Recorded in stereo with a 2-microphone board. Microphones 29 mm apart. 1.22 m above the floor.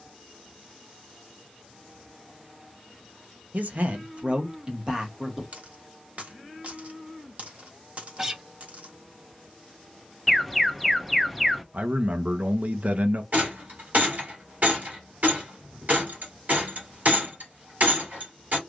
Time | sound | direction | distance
3.5 | a man speaking | 60° right (ahead or behind) | 0.8 m
5.5 | a dropped coin | 50° right (ahead or behind) | 1.0 m
8.2 | a guitar | 15° right (ahead or behind) | 0.6 m
10.3 | an alarm | 5° right (ahead or behind) | 0.5 m
11.7 | a man speaking | 55° right (ahead or behind) | 0.8 m
13.3 | a rattle | 65° right (ahead or behind) | 2.5 m